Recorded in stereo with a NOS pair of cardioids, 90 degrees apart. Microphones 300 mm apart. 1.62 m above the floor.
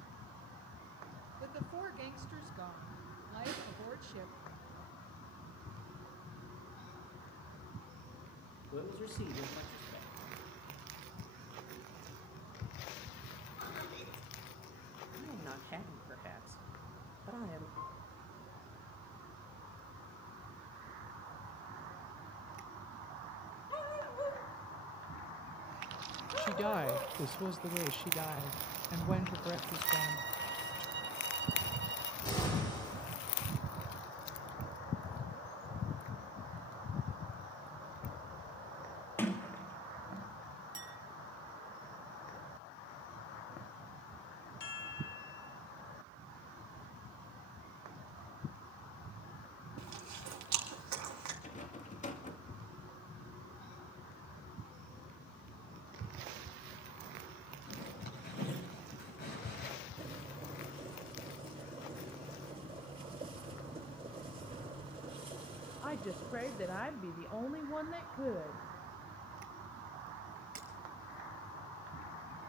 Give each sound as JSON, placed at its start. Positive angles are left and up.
{"t": 1.4, "sound": "a woman speaking", "azimuth_deg": -50, "distance_m": 1.6}
{"t": 3.4, "sound": "a snare drum", "azimuth_deg": -50, "distance_m": 2.5}
{"t": 8.7, "sound": "a man speaking", "azimuth_deg": 50, "distance_m": 3.0}
{"t": 13.6, "sound": "laughter", "azimuth_deg": 35, "distance_m": 9.5}
{"t": 15.2, "sound": "a woman speaking", "azimuth_deg": -10, "distance_m": 1.8}
{"t": 17.8, "sound": "a piano", "azimuth_deg": 45, "distance_m": 3.0}
{"t": 23.7, "sound": "a dog barking", "azimuth_deg": 15, "distance_m": 3.0}
{"t": 26.4, "sound": "a woman speaking", "azimuth_deg": 0, "distance_m": 0.6}
{"t": 29.9, "sound": "a violin", "azimuth_deg": -35, "distance_m": 0.9}
{"t": 32.2, "sound": "an explosion", "azimuth_deg": 15, "distance_m": 6.5}
{"t": 39.2, "sound": "a sliding door", "azimuth_deg": 5, "distance_m": 2.5}
{"t": 40.7, "sound": "a clink", "azimuth_deg": -15, "distance_m": 6.5}
{"t": 44.6, "sound": "a chime", "azimuth_deg": 45, "distance_m": 3.0}
{"t": 49.8, "sound": "chewing", "azimuth_deg": -65, "distance_m": 3.0}
{"t": 51.4, "sound": "a rattle", "azimuth_deg": 25, "distance_m": 2.5}
{"t": 57.7, "sound": "a zipper", "azimuth_deg": 35, "distance_m": 10.0}
{"t": 60.0, "sound": "boiling", "azimuth_deg": -20, "distance_m": 9.0}
{"t": 65.8, "sound": "a woman speaking", "azimuth_deg": 5, "distance_m": 0.7}
{"t": 70.5, "sound": "breaking glass", "azimuth_deg": -30, "distance_m": 5.5}